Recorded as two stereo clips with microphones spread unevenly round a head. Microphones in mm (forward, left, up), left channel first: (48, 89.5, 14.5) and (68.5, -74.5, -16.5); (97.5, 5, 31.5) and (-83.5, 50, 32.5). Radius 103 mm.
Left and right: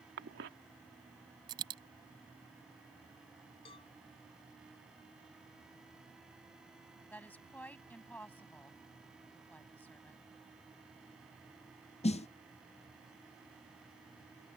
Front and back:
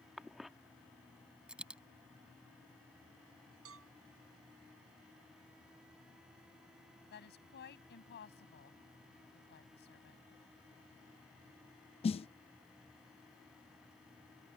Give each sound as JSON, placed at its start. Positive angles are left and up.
{"t": 0.2, "sound": "a cough", "azimuth_deg": -105}
{"t": 1.5, "sound": "a dropped coin", "azimuth_deg": -120}
{"t": 3.6, "sound": "a cowbell", "azimuth_deg": 165}
{"t": 7.1, "sound": "a woman speaking", "azimuth_deg": 20}
{"t": 12.0, "sound": "a snare drum", "azimuth_deg": 45}